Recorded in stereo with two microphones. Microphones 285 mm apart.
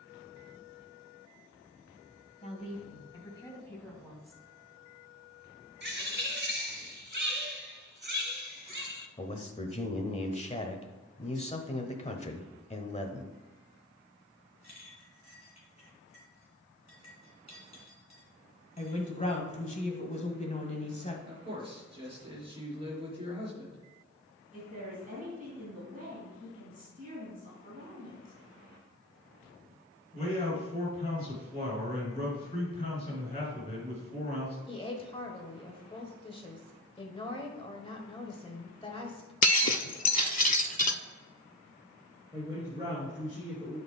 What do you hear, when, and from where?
2.4 s a woman speaking: 20° left (ahead or behind), 2 m; by 4.4 s centre (ahead or behind), 2.5 m
5.8 s a bird: 40° right (ahead or behind), 0.8 m
9.2 s a man speaking: 25° left (ahead or behind), 0.9 m
14.6 s a clink: 20° left (ahead or behind), 2.5 m
18.8 s a woman speaking: 25° left (ahead or behind), 1.6 m
21.2 s a man speaking: 20° right (ahead or behind), 4 m
24.5 s a woman speaking: 30° right (ahead or behind), 3 m
30.1 s a man speaking: 20° left (ahead or behind), 4 m
34.7 s a woman speaking: 20° left (ahead or behind), 1.3 m
39.4 s breaking glass: 70° left (ahead or behind), 0.5 m
42.3 s a woman speaking: 10° right (ahead or behind), 3.5 m